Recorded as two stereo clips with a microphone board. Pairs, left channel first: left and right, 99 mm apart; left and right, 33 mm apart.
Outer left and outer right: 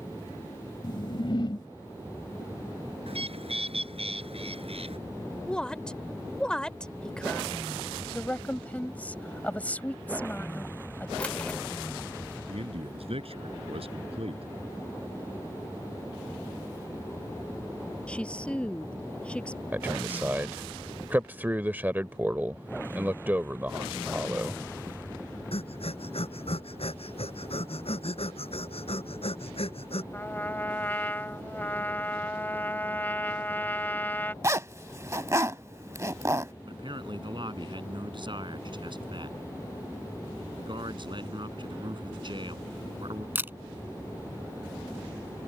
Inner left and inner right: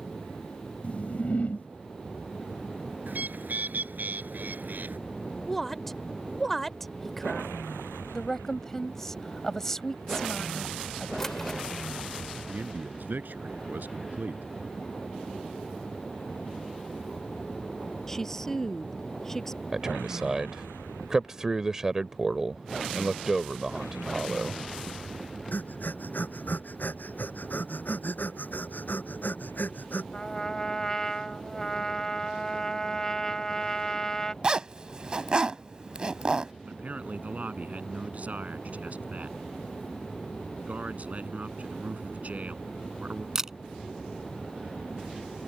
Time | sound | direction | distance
0.8 | a whoosh | 55° left (ahead or behind) | ?
3.1 | a bird | 80° right | ?
5.5 | a woman speaking | 10° left (ahead or behind) | ?
8.1 | a woman speaking | 15° left (ahead or behind) | ?
11.2 | keys jangling | 10° left (ahead or behind) | ?
12.5 | a man speaking | 75° right (ahead or behind) | ?
18.1 | a woman speaking | 10° left (ahead or behind) | ?
19.7 | a man speaking | 20° right (ahead or behind) | ?
25.5 | breathing | 80° left | ?
30.1 | a trumpet | 20° left (ahead or behind) | ?
34.4 | a zipper | 30° right (ahead or behind) | ?
36.7 | a man speaking | 55° right (ahead or behind) | ?
43.4 | a camera shutter | 20° right (ahead or behind) | ?